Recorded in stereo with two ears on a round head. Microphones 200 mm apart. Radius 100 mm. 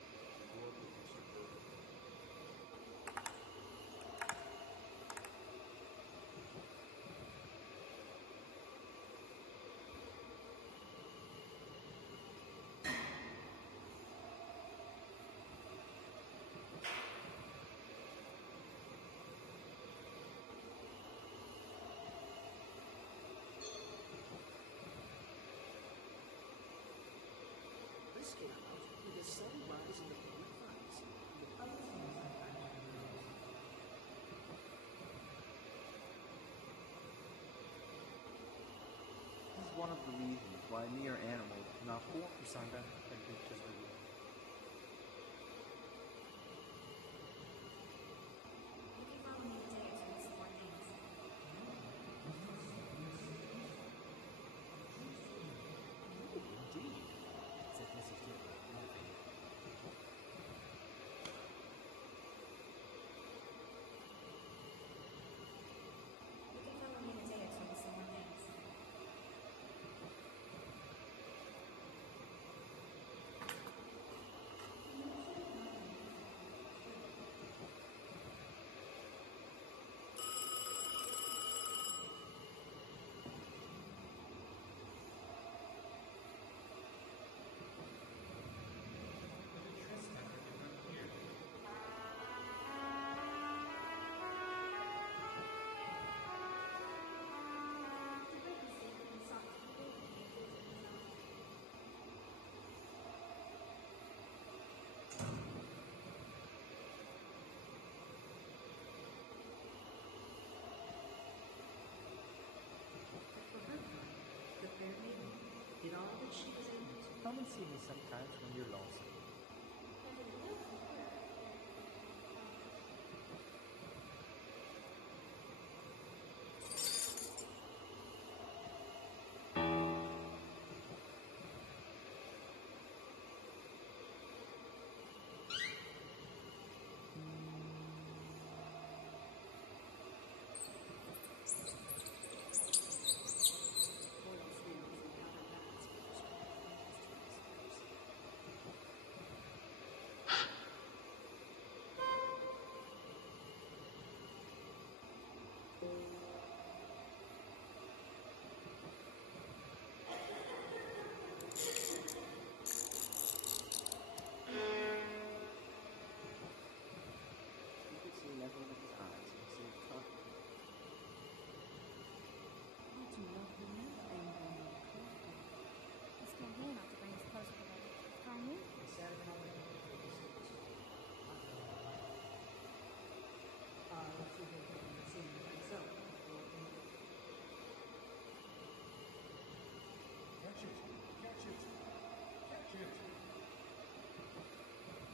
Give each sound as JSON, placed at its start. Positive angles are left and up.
{"t": 0.4, "sound": "a man speaking", "side_deg": -45, "distance_m": 1.3}
{"t": 3.1, "sound": "tapping", "side_deg": -5, "distance_m": 1.1}
{"t": 9.9, "sound": "knocking", "side_deg": -50, "distance_m": 6.5}
{"t": 16.8, "sound": "a clap", "side_deg": -35, "distance_m": 6.0}
{"t": 23.6, "sound": "a cowbell", "side_deg": -5, "distance_m": 10.0}
{"t": 28.1, "sound": "a man speaking", "side_deg": -55, "distance_m": 1.1}
{"t": 31.6, "sound": "a man speaking", "side_deg": 5, "distance_m": 7.0}
{"t": 39.6, "sound": "a man speaking", "side_deg": 15, "distance_m": 0.6}
{"t": 42.4, "sound": "a man speaking", "side_deg": 0, "distance_m": 1.0}
{"t": 49.0, "sound": "a woman speaking", "side_deg": 70, "distance_m": 3.0}
{"t": 51.4, "sound": "a man speaking", "side_deg": -50, "distance_m": 4.5}
{"t": 56.0, "sound": "a man speaking", "side_deg": 25, "distance_m": 1.2}
{"t": 61.2, "sound": "a pop", "side_deg": -35, "distance_m": 3.0}
{"t": 66.5, "sound": "a woman speaking", "side_deg": 35, "distance_m": 2.0}
{"t": 73.4, "sound": "scissors", "side_deg": -65, "distance_m": 1.1}
{"t": 74.9, "sound": "a woman speaking", "side_deg": -60, "distance_m": 8.5}
{"t": 80.2, "sound": "a phone ringing", "side_deg": 55, "distance_m": 1.8}
{"t": 83.2, "sound": "a drawer", "side_deg": -15, "distance_m": 3.5}
{"t": 89.5, "sound": "a man speaking", "side_deg": 45, "distance_m": 3.0}
{"t": 91.6, "sound": "a trumpet", "side_deg": -10, "distance_m": 5.0}
{"t": 98.3, "sound": "a woman speaking", "side_deg": 45, "distance_m": 1.5}
{"t": 105.1, "sound": "a door slam", "side_deg": -80, "distance_m": 1.9}
{"t": 111.8, "sound": "writing", "side_deg": -60, "distance_m": 7.0}
{"t": 113.4, "sound": "a woman speaking", "side_deg": -60, "distance_m": 1.3}
{"t": 117.2, "sound": "a man speaking", "side_deg": -15, "distance_m": 0.9}
{"t": 120.0, "sound": "a woman speaking", "side_deg": -25, "distance_m": 2.5}
{"t": 126.6, "sound": "breaking glass", "side_deg": 40, "distance_m": 0.9}
{"t": 129.6, "sound": "a piano", "side_deg": 25, "distance_m": 1.0}
{"t": 135.5, "sound": "a door slam", "side_deg": 65, "distance_m": 1.6}
{"t": 137.2, "sound": "a guitar", "side_deg": 10, "distance_m": 3.0}
{"t": 140.6, "sound": "a bird", "side_deg": 30, "distance_m": 1.5}
{"t": 144.2, "sound": "a woman speaking", "side_deg": 40, "distance_m": 2.0}
{"t": 150.3, "sound": "a gasp", "side_deg": 65, "distance_m": 1.0}
{"t": 152.0, "sound": "a car horn", "side_deg": -55, "distance_m": 4.5}
{"t": 155.8, "sound": "a piano", "side_deg": 55, "distance_m": 0.9}
{"t": 160.1, "sound": "a giggle", "side_deg": -80, "distance_m": 6.5}
{"t": 161.4, "sound": "a camera shutter", "side_deg": 65, "distance_m": 0.9}
{"t": 164.5, "sound": "a violin", "side_deg": -65, "distance_m": 7.0}
{"t": 167.9, "sound": "a man speaking", "side_deg": -15, "distance_m": 0.9}
{"t": 172.9, "sound": "a woman speaking", "side_deg": -35, "distance_m": 1.0}
{"t": 176.2, "sound": "a woman speaking", "side_deg": -15, "distance_m": 0.6}
{"t": 178.8, "sound": "a man speaking", "side_deg": -20, "distance_m": 2.0}
{"t": 183.9, "sound": "a woman speaking", "side_deg": -10, "distance_m": 1.9}
{"t": 190.4, "sound": "a man speaking", "side_deg": 40, "distance_m": 3.0}